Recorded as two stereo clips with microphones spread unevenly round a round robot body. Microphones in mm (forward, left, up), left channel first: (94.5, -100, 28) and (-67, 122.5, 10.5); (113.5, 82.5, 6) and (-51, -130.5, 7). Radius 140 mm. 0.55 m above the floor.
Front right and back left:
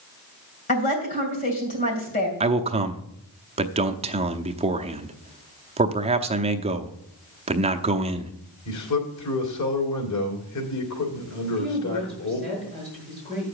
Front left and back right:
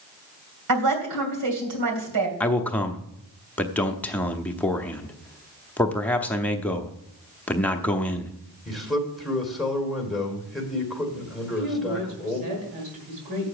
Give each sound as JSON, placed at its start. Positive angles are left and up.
{"t": 0.7, "sound": "a woman speaking", "azimuth_deg": -120, "distance_m": 3.0}
{"t": 2.4, "sound": "a man speaking", "azimuth_deg": 130, "distance_m": 0.8}
{"t": 8.7, "sound": "a man speaking", "azimuth_deg": -35, "distance_m": 2.5}
{"t": 11.4, "sound": "a woman speaking", "azimuth_deg": -125, "distance_m": 6.5}